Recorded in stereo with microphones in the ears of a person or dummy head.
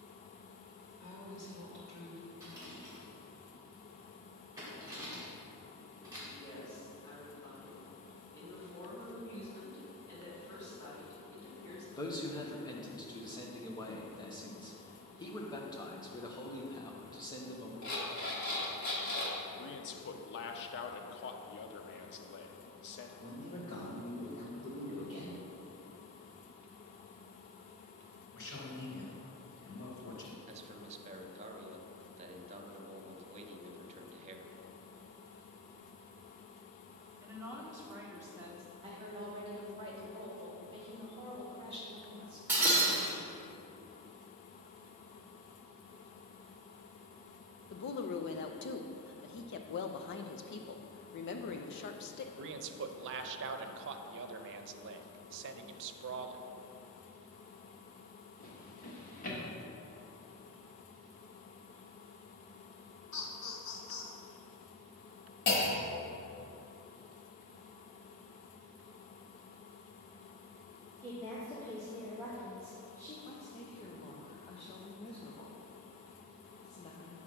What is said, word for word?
I always want to dream. Yes, I replied, in the form of amusement, and at first sight, it appears that those who had repented to sending away their sins, he would baptize with a holy power to send them on. Green's foot lashed out and caught the other man's leg, sent when they were gone, we would come to you again. We shall meet him, and what fortune. As for Miss Barataria, that indomitable old lady never turned hair. An anonymous writer says, I heard already of a frightened bull making a horrible crash in the us. The Boolaroo went out too, but he kept well behind his people, remembering the sharp stick. Brian's foot lashed out and caught the other man's leg, sending him sprawling. He advanced a pace near the weapons. She might stay here longer. I shall be miserable. Seven.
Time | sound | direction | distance
1.0 | a woman speaking | 60° left (ahead or behind) | 2.5 m
2.4 | a rattle | 20° right (ahead or behind) | 2 m
6.3 | a woman speaking | 15° left (ahead or behind) | 2.5 m
12.0 | a man speaking | 20° left (ahead or behind) | 1.0 m
17.8 | an alarm clock | 50° left (ahead or behind) | 1.6 m
19.6 | a man speaking | 60° left (ahead or behind) | 0.7 m
23.2 | a man speaking | 30° left (ahead or behind) | 1.7 m
28.3 | a man speaking | 85° left | 2.5 m
30.5 | a man speaking | 35° right (ahead or behind) | 0.8 m
37.2 | a woman speaking | 15° right (ahead or behind) | 1.3 m
38.8 | a woman speaking | 30° right (ahead or behind) | 1.9 m
42.5 | breaking glass | 10° right (ahead or behind) | 0.9 m
47.7 | a woman speaking | 60° left (ahead or behind) | 0.6 m
52.4 | a man speaking | 60° right (ahead or behind) | 0.6 m
58.4 | a drawer | 40° left (ahead or behind) | 1.3 m
63.1 | laughter | 75° left (ahead or behind) | 1.8 m
65.5 | a clunk | 50° left (ahead or behind) | 1.5 m
71.0 | a woman speaking | 15° left (ahead or behind) | 1.1 m
73.2 | a woman speaking | 30° left (ahead or behind) | 0.7 m